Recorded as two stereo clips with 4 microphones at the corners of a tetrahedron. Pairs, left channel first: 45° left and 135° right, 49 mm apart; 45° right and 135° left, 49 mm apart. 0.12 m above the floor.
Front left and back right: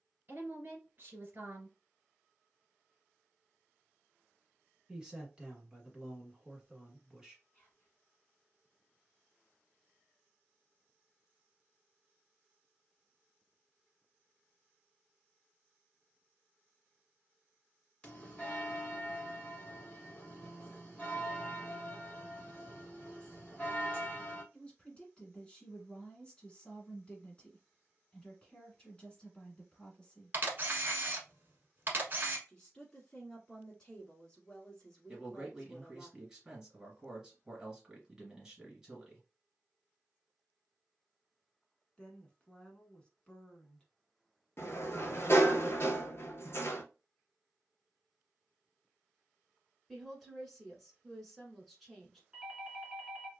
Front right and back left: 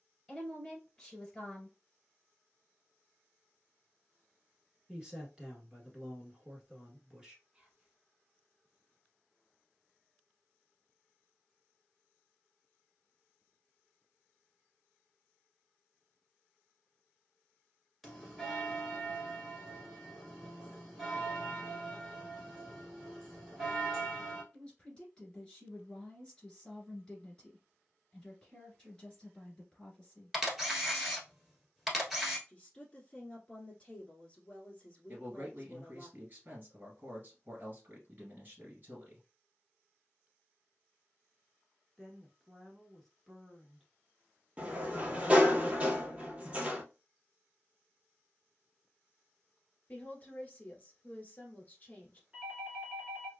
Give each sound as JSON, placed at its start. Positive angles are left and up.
{"t": 0.3, "sound": "a woman speaking", "azimuth_deg": -120, "distance_m": 1.4}
{"t": 4.9, "sound": "a man speaking", "azimuth_deg": 175, "distance_m": 1.2}
{"t": 7.5, "sound": "whispering", "azimuth_deg": 70, "distance_m": 1.9}
{"t": 18.0, "sound": "a bell", "azimuth_deg": 50, "distance_m": 1.6}
{"t": 24.5, "sound": "a woman speaking", "azimuth_deg": 0, "distance_m": 1.6}
{"t": 30.3, "sound": "a camera shutter", "azimuth_deg": -140, "distance_m": 1.1}
{"t": 32.5, "sound": "a woman speaking", "azimuth_deg": -20, "distance_m": 1.1}
{"t": 35.1, "sound": "a man speaking", "azimuth_deg": 145, "distance_m": 2.0}
{"t": 42.0, "sound": "a woman speaking", "azimuth_deg": 40, "distance_m": 1.0}
{"t": 44.6, "sound": "a sliding door", "azimuth_deg": 75, "distance_m": 0.7}
{"t": 49.9, "sound": "a woman speaking", "azimuth_deg": -40, "distance_m": 1.2}
{"t": 52.3, "sound": "a doorbell", "azimuth_deg": 170, "distance_m": 1.9}